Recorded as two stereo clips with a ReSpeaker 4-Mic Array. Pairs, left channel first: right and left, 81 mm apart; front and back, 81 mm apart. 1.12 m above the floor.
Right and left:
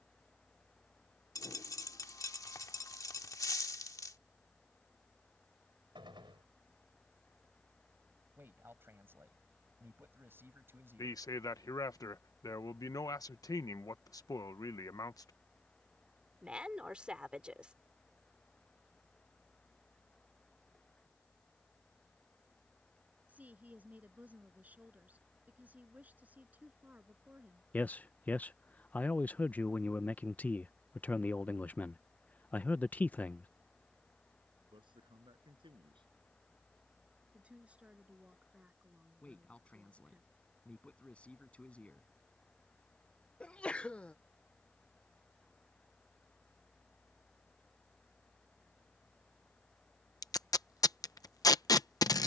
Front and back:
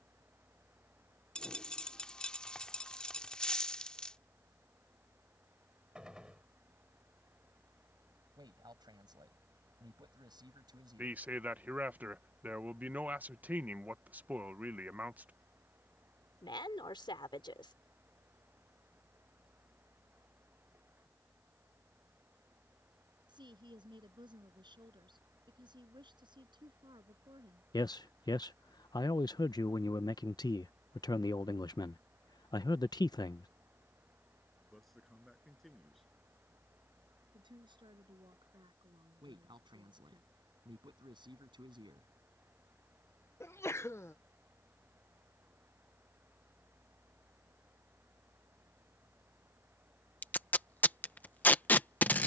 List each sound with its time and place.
1.4 s a dropped coin: 75° right
6.0 s a gunshot: 100° left
8.4 s a man speaking: 155° left
11.0 s a man speaking: 115° right
16.4 s a woman speaking: 15° left
23.3 s a woman speaking: 160° left
27.7 s a man speaking: 20° right
34.7 s a man speaking: 90° left
37.3 s a woman speaking: 165° left
39.2 s a man speaking: 165° right
43.4 s a sneeze: 20° right
50.2 s tape being pulled: 65° right